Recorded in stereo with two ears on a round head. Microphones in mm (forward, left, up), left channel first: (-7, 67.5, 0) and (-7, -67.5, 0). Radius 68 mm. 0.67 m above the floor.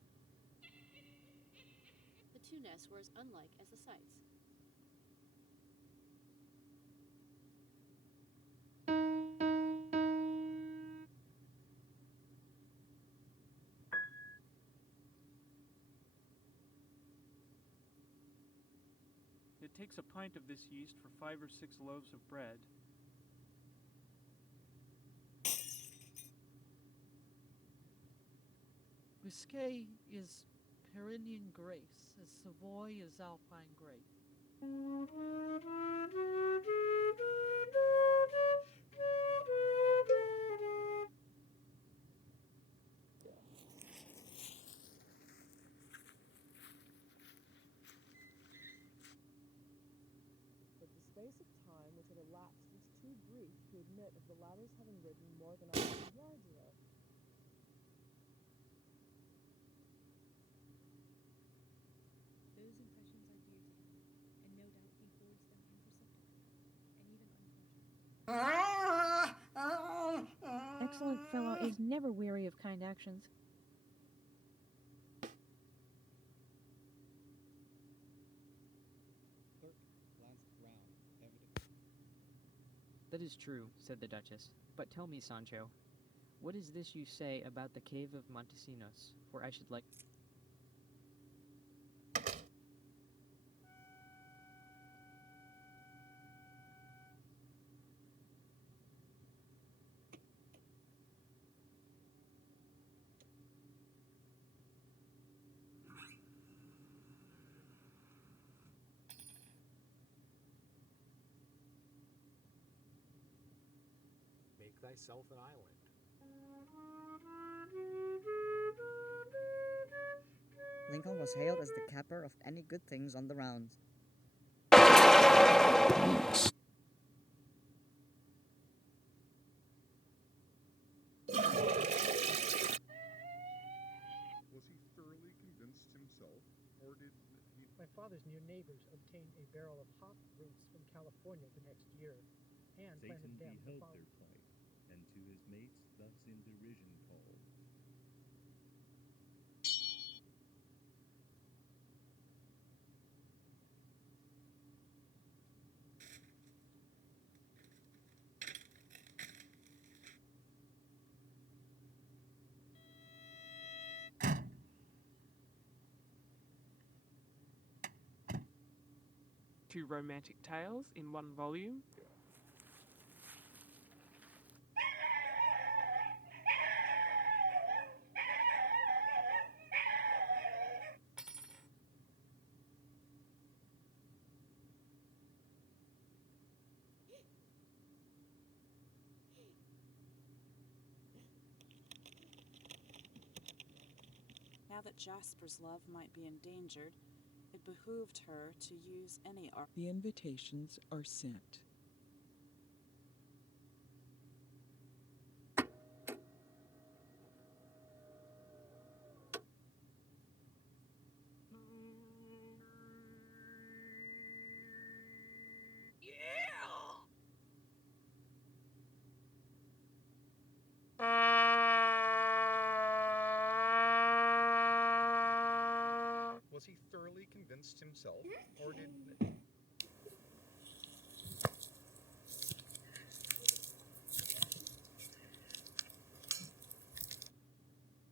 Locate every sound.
0.6 s laughter: 10° right (ahead or behind)
2.3 s a woman speaking: 45° right (ahead or behind)
8.9 s a piano: 45° right (ahead or behind)
13.9 s a piano: 15° left (ahead or behind)
19.6 s a man speaking: 10° left (ahead or behind)
25.4 s breaking glass: 50° left (ahead or behind)
29.2 s a man speaking: centre (ahead or behind)
34.6 s a flute: 40° left (ahead or behind)
40.1 s a cowbell: 60° left (ahead or behind)
43.2 s footsteps: 55° right (ahead or behind); by 49.1 s 85° left
48.1 s a squeak: 15° right (ahead or behind)
50.8 s a woman speaking: 20° right (ahead or behind)
55.7 s an explosion: 40° right (ahead or behind)
62.5 s a woman speaking: 45° left (ahead or behind)
68.3 s crying: 5° right (ahead or behind)
70.8 s a woman speaking: 25° right (ahead or behind)
75.2 s a snare drum: 50° right (ahead or behind)
79.6 s a man speaking: 55° right (ahead or behind)
81.6 s a splash: 70° left (ahead or behind)
83.1 s a man speaking: 25° right (ahead or behind)
89.9 s a dropped coin: 15° right (ahead or behind)
92.1 s a door slam: 55° right (ahead or behind)
93.6 s a trumpet: 15° left (ahead or behind)
100.1 s a pop: 65° right (ahead or behind)
105.7 s a sliding door: 15° right (ahead or behind)
109.1 s cutlery clinking: 55° right (ahead or behind)
114.6 s a man speaking: 20° right (ahead or behind)
116.2 s a flute: 15° right (ahead or behind)
120.9 s a man speaking: 20° left (ahead or behind)
124.7 s a drill: 5° left (ahead or behind)
131.3 s a toilet flushing: 50° right (ahead or behind)
132.9 s a scream: 45° right (ahead or behind)
134.5 s a man speaking: 20° left (ahead or behind)
137.8 s a woman speaking: 10° right (ahead or behind)
143.0 s a man speaking: 65° left (ahead or behind)
149.6 s a bell: 70° left (ahead or behind)
156.0 s dishes clattering: 50° right (ahead or behind)
162.8 s a violin: 45° left (ahead or behind)
164.2 s a door slam: 60° right (ahead or behind)
169.7 s a woman speaking: 5° right (ahead or behind)
171.9 s footsteps: 15° right (ahead or behind); by 174.6 s 10° right (ahead or behind)
174.8 s a dog barking: 65° right (ahead or behind)
181.2 s cutlery clinking: 5° right (ahead or behind)
187.1 s a gasp: 45° right (ahead or behind)
191.6 s typing on a keyboard: 50° right (ahead or behind)
194.7 s a woman speaking: 40° left (ahead or behind)
199.8 s a woman speaking: 40° left (ahead or behind)
205.6 s a pop: 15° right (ahead or behind)
211.5 s singing: 30° left (ahead or behind)
216.0 s a shout: 5° left (ahead or behind)
221.0 s a trumpet: 15° left (ahead or behind)
226.5 s a man speaking: 70° left (ahead or behind)
228.2 s a child speaking: 70° right (ahead or behind)
229.8 s crushing: 20° right (ahead or behind)
236.3 s cutlery clinking: 20° right (ahead or behind)